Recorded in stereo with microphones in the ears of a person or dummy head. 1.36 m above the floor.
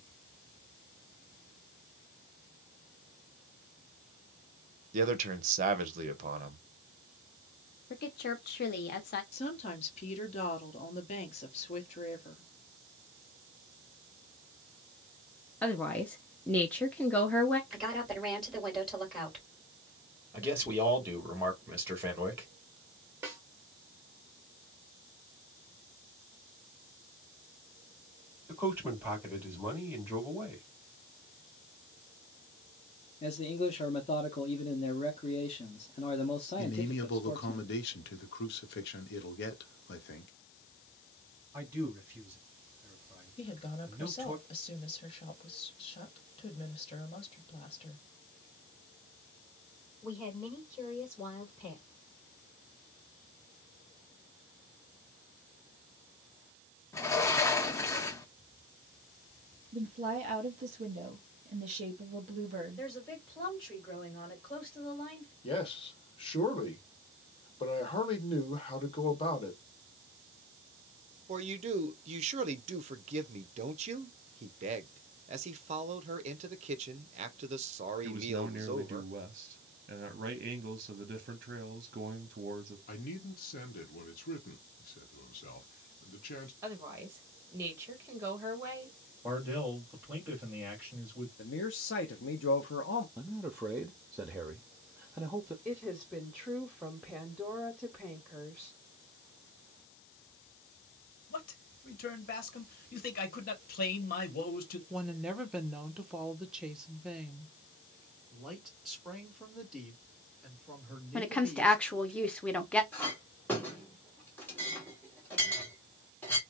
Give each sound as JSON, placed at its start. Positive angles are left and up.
{"t": 4.9, "sound": "a man speaking", "side_deg": -45, "distance_m": 0.7}
{"t": 7.9, "sound": "a woman speaking", "side_deg": 55, "distance_m": 0.8}
{"t": 9.3, "sound": "a woman speaking", "side_deg": 35, "distance_m": 1.0}
{"t": 15.6, "sound": "a woman speaking", "side_deg": 5, "distance_m": 0.6}
{"t": 17.7, "sound": "a woman speaking", "side_deg": 0, "distance_m": 3.0}
{"t": 20.3, "sound": "a man speaking", "side_deg": -15, "distance_m": 1.7}
{"t": 23.2, "sound": "a snare drum", "side_deg": -10, "distance_m": 1.2}
{"t": 28.5, "sound": "a man speaking", "side_deg": -15, "distance_m": 3.0}
{"t": 33.2, "sound": "a man speaking", "side_deg": 30, "distance_m": 0.7}
{"t": 36.6, "sound": "a man speaking", "side_deg": 60, "distance_m": 1.0}
{"t": 41.5, "sound": "a man speaking", "side_deg": -15, "distance_m": 3.0}
{"t": 43.4, "sound": "a woman speaking", "side_deg": 35, "distance_m": 1.5}
{"t": 50.0, "sound": "a woman speaking", "side_deg": -5, "distance_m": 3.0}
{"t": 56.9, "sound": "a sliding door", "side_deg": 15, "distance_m": 0.6}
{"t": 59.7, "sound": "a woman speaking", "side_deg": -40, "distance_m": 1.5}
{"t": 62.8, "sound": "a woman speaking", "side_deg": 5, "distance_m": 2.5}
{"t": 65.4, "sound": "a man speaking", "side_deg": 30, "distance_m": 1.4}
{"t": 71.3, "sound": "a man speaking", "side_deg": -40, "distance_m": 0.6}
{"t": 78.0, "sound": "a man speaking", "side_deg": -45, "distance_m": 0.7}
{"t": 82.9, "sound": "a man speaking", "side_deg": 50, "distance_m": 1.0}
{"t": 86.6, "sound": "a woman speaking", "side_deg": -15, "distance_m": 1.5}
{"t": 89.2, "sound": "a man speaking", "side_deg": -15, "distance_m": 2.5}
{"t": 91.4, "sound": "a man speaking", "side_deg": 55, "distance_m": 0.7}
{"t": 93.2, "sound": "a man speaking", "side_deg": -10, "distance_m": 0.6}
{"t": 95.7, "sound": "a woman speaking", "side_deg": -5, "distance_m": 0.7}
{"t": 101.3, "sound": "a man speaking", "side_deg": 50, "distance_m": 1.3}
{"t": 104.9, "sound": "a woman speaking", "side_deg": -5, "distance_m": 0.9}
{"t": 108.3, "sound": "a man speaking", "side_deg": -5, "distance_m": 1.6}
{"t": 111.1, "sound": "a woman speaking", "side_deg": 5, "distance_m": 0.6}
{"t": 112.9, "sound": "a clink", "side_deg": 5, "distance_m": 1.9}